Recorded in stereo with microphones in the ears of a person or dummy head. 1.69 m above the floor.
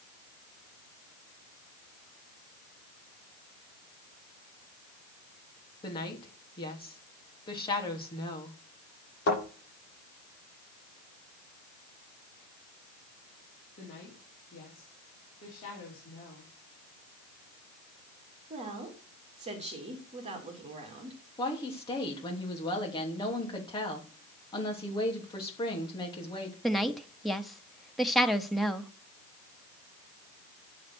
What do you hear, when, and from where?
5.8 s a woman speaking: 30° left (ahead or behind), 2.5 m
9.3 s a thud: 60° left (ahead or behind), 8 m
13.8 s a woman speaking: 50° left (ahead or behind), 4.5 m
18.5 s a woman speaking: 25° right (ahead or behind), 3 m
21.4 s a woman speaking: 30° left (ahead or behind), 3 m
26.6 s a woman speaking: 5° right (ahead or behind), 0.8 m